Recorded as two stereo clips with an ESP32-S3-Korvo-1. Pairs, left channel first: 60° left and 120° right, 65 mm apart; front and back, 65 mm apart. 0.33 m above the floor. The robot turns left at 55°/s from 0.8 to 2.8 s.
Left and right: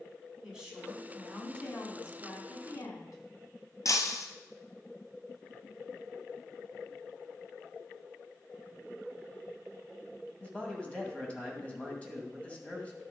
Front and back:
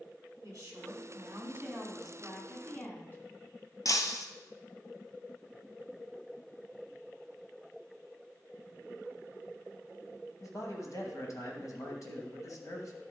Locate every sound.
0.4 s a woman speaking: 165° left, 2.5 m; by 3.2 s 55° left, 2.5 m
3.9 s breaking glass: 25° left, 1.1 m
10.4 s a man speaking: 10° right, 2 m